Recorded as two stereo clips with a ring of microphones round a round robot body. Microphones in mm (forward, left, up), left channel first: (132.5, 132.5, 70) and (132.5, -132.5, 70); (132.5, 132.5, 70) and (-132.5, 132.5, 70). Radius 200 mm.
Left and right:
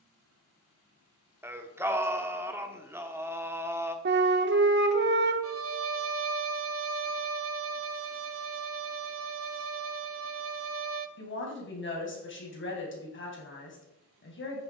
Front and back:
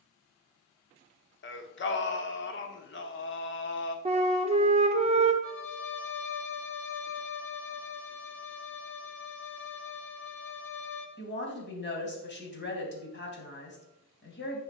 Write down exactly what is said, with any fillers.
Oh God, Allah. She wanted to be noticed, but she dreaded to be patronized. And here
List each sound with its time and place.
1.4 s singing: 10° right, 1.3 m
4.0 s a flute: 120° right, 0.8 m
5.4 s a violin: 50° right, 0.8 m
11.2 s a woman speaking: 45° left, 4 m